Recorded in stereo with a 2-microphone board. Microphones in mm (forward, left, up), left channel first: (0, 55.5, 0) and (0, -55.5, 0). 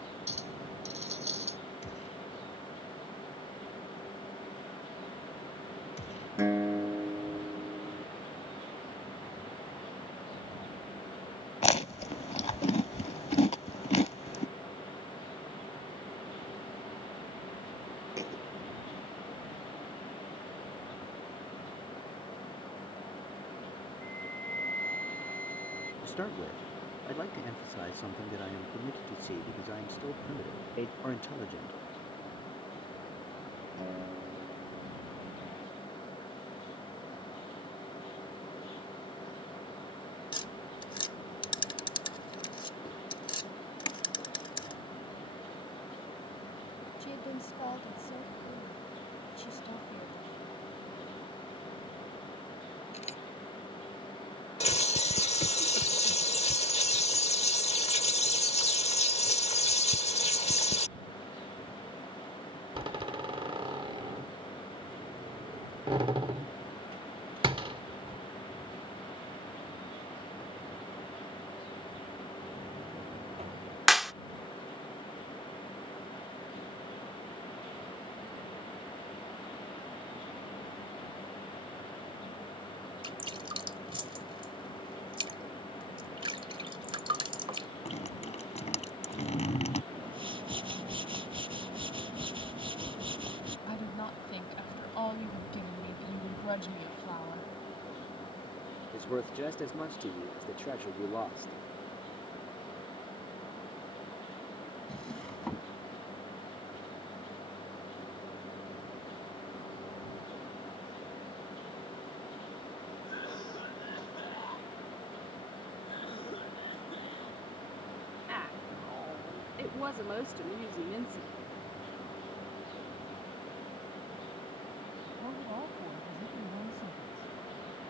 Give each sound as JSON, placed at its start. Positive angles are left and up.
{"t": 0.3, "sound": "a clink", "side_deg": -65}
{"t": 1.8, "sound": "a gunshot", "side_deg": 75}
{"t": 6.4, "sound": "a guitar", "side_deg": -25}
{"t": 11.6, "sound": "chewing", "side_deg": 65}
{"t": 18.2, "sound": "a thud", "side_deg": -25}
{"t": 24.0, "sound": "a flute", "side_deg": 15}
{"t": 26.0, "sound": "a man speaking", "side_deg": 15}
{"t": 30.8, "sound": "hammering", "side_deg": 85}
{"t": 33.8, "sound": "a guitar", "side_deg": -35}
{"t": 40.3, "sound": "tapping", "side_deg": 45}
{"t": 47.0, "sound": "a woman speaking", "side_deg": 60}
{"t": 52.9, "sound": "a camera shutter", "side_deg": 75}
{"t": 54.6, "sound": "a bird", "side_deg": 70}
{"t": 62.8, "sound": "a door slam", "side_deg": -50}
{"t": 72.4, "sound": "a buzzer", "side_deg": -65}
{"t": 73.9, "sound": "a clap", "side_deg": -5}
{"t": 83.0, "sound": "dripping", "side_deg": -50}
{"t": 87.8, "sound": "dripping", "side_deg": 75}
{"t": 89.9, "sound": "a whoosh", "side_deg": -45}
{"t": 93.7, "sound": "a woman speaking", "side_deg": 50}
{"t": 98.9, "sound": "a man speaking", "side_deg": 10}
{"t": 104.9, "sound": "a drawer", "side_deg": 5}
{"t": 113.0, "sound": "a cough", "side_deg": 45}
{"t": 115.8, "sound": "a cough", "side_deg": 55}
{"t": 118.3, "sound": "a woman speaking", "side_deg": -15}
{"t": 125.0, "sound": "a woman speaking", "side_deg": -65}